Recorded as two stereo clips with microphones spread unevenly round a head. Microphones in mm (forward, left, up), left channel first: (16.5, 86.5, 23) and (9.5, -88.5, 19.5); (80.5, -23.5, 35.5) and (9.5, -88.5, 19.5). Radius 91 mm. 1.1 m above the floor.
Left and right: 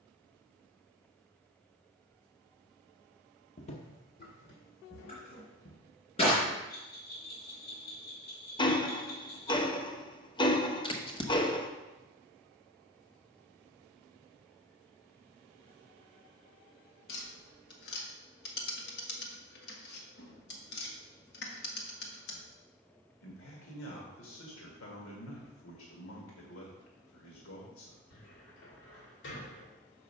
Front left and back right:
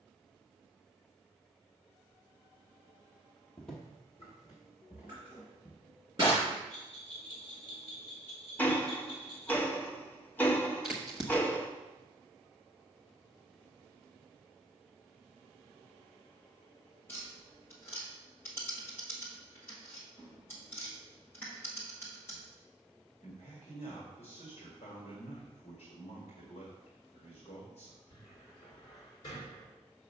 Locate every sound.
3.6 s footsteps: 110° left, 1.2 m; by 5.8 s 95° left, 4 m
5.1 s crushing: 150° left, 3.5 m
6.7 s a bell: 125° left, 3.5 m
8.6 s ticking: 115° left, 0.8 m
10.8 s a crack: 125° left, 1.0 m
17.1 s tapping: 120° left, 1.5 m
23.2 s a man speaking: 90° left, 1.7 m
28.1 s a cupboard door: 100° left, 1.9 m